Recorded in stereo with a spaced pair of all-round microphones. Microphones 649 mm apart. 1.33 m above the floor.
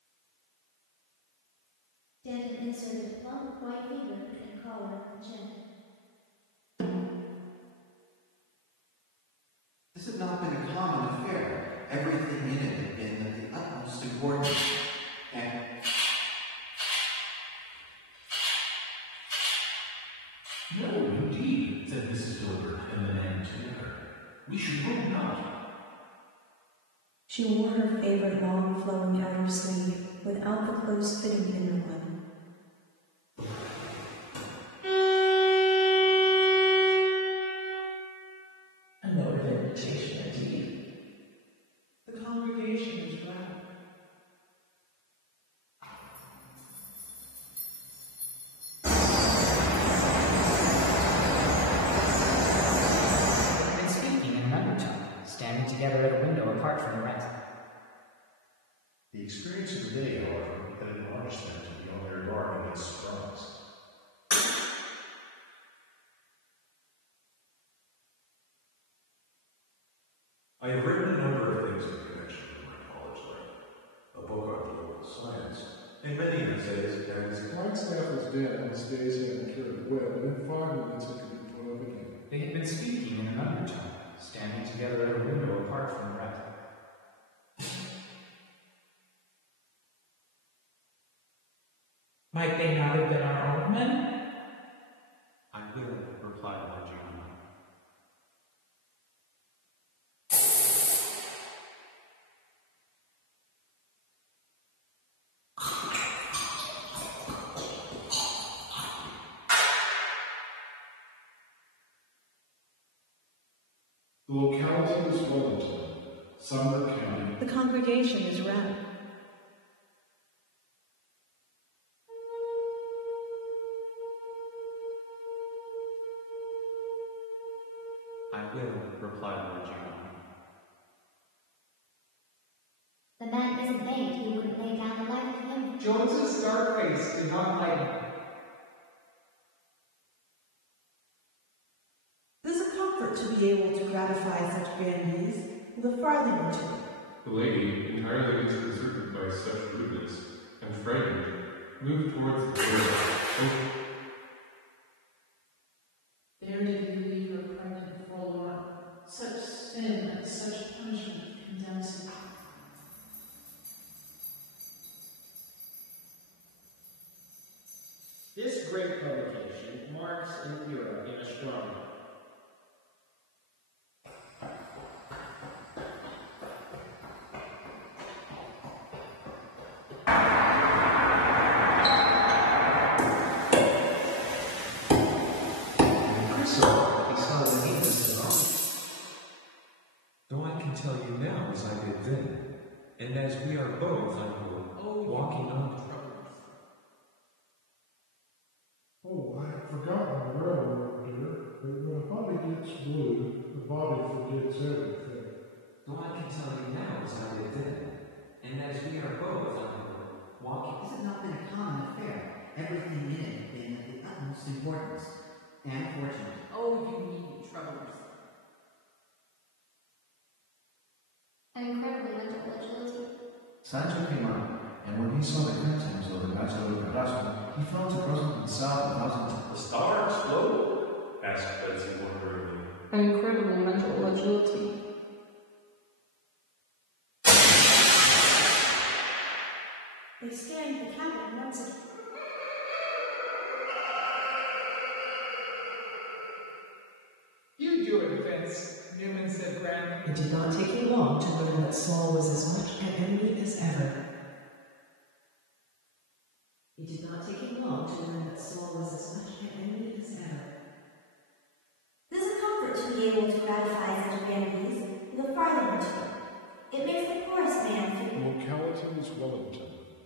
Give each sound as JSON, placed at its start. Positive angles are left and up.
{"t": 2.2, "sound": "a woman speaking", "side_deg": 65, "distance_m": 1.0}
{"t": 6.8, "sound": "a snare drum", "side_deg": -20, "distance_m": 0.6}
{"t": 9.9, "sound": "a man speaking", "side_deg": -5, "distance_m": 1.7}
{"t": 14.4, "sound": "a camera shutter", "side_deg": 70, "distance_m": 1.3}
{"t": 20.7, "sound": "a man speaking", "side_deg": 40, "distance_m": 1.4}
{"t": 27.3, "sound": "a woman speaking", "side_deg": -50, "distance_m": 0.6}
{"t": 33.4, "sound": "a drawer", "side_deg": 30, "distance_m": 1.6}
{"t": 34.8, "sound": "a violin", "side_deg": -25, "distance_m": 1.0}
{"t": 39.0, "sound": "a woman speaking", "side_deg": 50, "distance_m": 1.2}
{"t": 42.1, "sound": "a woman speaking", "side_deg": 75, "distance_m": 1.4}
{"t": 45.8, "sound": "a zipper", "side_deg": 65, "distance_m": 1.4}
{"t": 48.9, "sound": "a bird", "side_deg": -5, "distance_m": 1.2}
{"t": 53.6, "sound": "a man speaking", "side_deg": 60, "distance_m": 0.7}
{"t": 59.1, "sound": "a man speaking", "side_deg": 55, "distance_m": 0.7}
{"t": 64.3, "sound": "breaking glass", "side_deg": 65, "distance_m": 1.2}
{"t": 70.6, "sound": "a man speaking", "side_deg": 40, "distance_m": 1.4}
{"t": 77.5, "sound": "a man speaking", "side_deg": 15, "distance_m": 0.6}
{"t": 82.3, "sound": "a man speaking", "side_deg": 60, "distance_m": 0.8}
{"t": 87.6, "sound": "a snare drum", "side_deg": 15, "distance_m": 1.2}
{"t": 92.3, "sound": "a woman speaking", "side_deg": 10, "distance_m": 0.9}
{"t": 95.5, "sound": "a man speaking", "side_deg": -35, "distance_m": 0.5}
{"t": 100.3, "sound": "a hiss", "side_deg": 55, "distance_m": 0.6}
{"t": 105.6, "sound": "chewing", "side_deg": -10, "distance_m": 1.1}
{"t": 109.5, "sound": "a clap", "side_deg": -55, "distance_m": 0.7}
{"t": 114.3, "sound": "a man speaking", "side_deg": 30, "distance_m": 1.7}
{"t": 117.4, "sound": "a woman speaking", "side_deg": -70, "distance_m": 0.5}
{"t": 122.1, "sound": "a flute", "side_deg": -10, "distance_m": 0.7}
{"t": 128.3, "sound": "a man speaking", "side_deg": 0, "distance_m": 0.7}
{"t": 133.2, "sound": "a woman speaking", "side_deg": 5, "distance_m": 0.9}
{"t": 135.8, "sound": "a woman speaking", "side_deg": 30, "distance_m": 2.0}
{"t": 142.4, "sound": "a woman speaking", "side_deg": -50, "distance_m": 0.9}
{"t": 147.2, "sound": "a man speaking", "side_deg": 20, "distance_m": 1.4}
{"t": 152.6, "sound": "a splash", "side_deg": -20, "distance_m": 1.7}
{"t": 156.4, "sound": "a woman speaking", "side_deg": 40, "distance_m": 1.9}
{"t": 162.1, "sound": "a zipper", "side_deg": -5, "distance_m": 1.6}
{"t": 168.4, "sound": "a man speaking", "side_deg": -20, "distance_m": 1.1}
{"t": 174.1, "sound": "running footsteps", "side_deg": 35, "distance_m": 1.6}
{"t": 180.1, "sound": "a doorbell", "side_deg": 40, "distance_m": 0.8}
{"t": 183.0, "sound": "tapping", "side_deg": -35, "distance_m": 1.2}
{"t": 186.1, "sound": "a man speaking", "side_deg": -30, "distance_m": 0.6}
{"t": 187.4, "sound": "a dropped coin", "side_deg": 40, "distance_m": 1.1}
{"t": 190.3, "sound": "a man speaking", "side_deg": -20, "distance_m": 0.6}
{"t": 194.8, "sound": "a woman speaking", "side_deg": 15, "distance_m": 0.6}
{"t": 199.0, "sound": "a man speaking", "side_deg": 30, "distance_m": 0.6}
{"t": 205.9, "sound": "a man speaking", "side_deg": 35, "distance_m": 1.0}
{"t": 210.8, "sound": "a man speaking", "side_deg": 20, "distance_m": 0.5}
{"t": 216.5, "sound": "a woman speaking", "side_deg": -30, "distance_m": 1.1}
{"t": 221.6, "sound": "a woman speaking", "side_deg": 30, "distance_m": 0.9}
{"t": 223.7, "sound": "a man speaking", "side_deg": -30, "distance_m": 1.5}
{"t": 229.5, "sound": "a man speaking", "side_deg": 45, "distance_m": 1.0}
{"t": 232.9, "sound": "a woman speaking", "side_deg": -5, "distance_m": 0.7}
{"t": 237.2, "sound": "breaking glass", "side_deg": 20, "distance_m": 1.7}
{"t": 240.2, "sound": "a woman speaking", "side_deg": -15, "distance_m": 1.6}
{"t": 241.8, "sound": "laughter", "side_deg": 80, "distance_m": 1.2}
{"t": 247.6, "sound": "a woman speaking", "side_deg": 70, "distance_m": 1.0}
{"t": 250.1, "sound": "a woman speaking", "side_deg": -30, "distance_m": 0.6}
{"t": 256.8, "sound": "a woman speaking", "side_deg": 20, "distance_m": 0.7}
{"t": 262.1, "sound": "a woman speaking", "side_deg": 30, "distance_m": 1.6}
{"t": 268.1, "sound": "a man speaking", "side_deg": 65, "distance_m": 0.6}